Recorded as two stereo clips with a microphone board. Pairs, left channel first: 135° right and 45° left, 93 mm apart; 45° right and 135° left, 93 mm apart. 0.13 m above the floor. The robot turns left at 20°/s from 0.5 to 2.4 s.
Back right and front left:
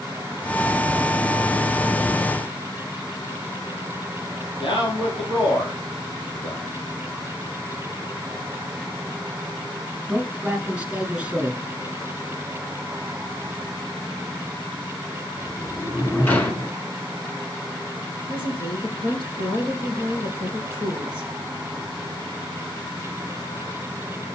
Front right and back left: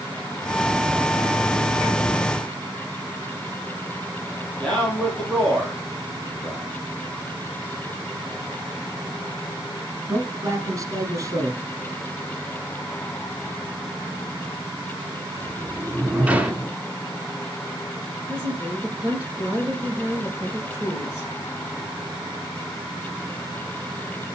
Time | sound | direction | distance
4.6 | a man speaking | 120° right | 3.5 m
10.1 | a man speaking | 115° left | 1.4 m
15.4 | a sliding door | 175° right | 1.6 m
18.3 | a woman speaking | 150° right | 4.5 m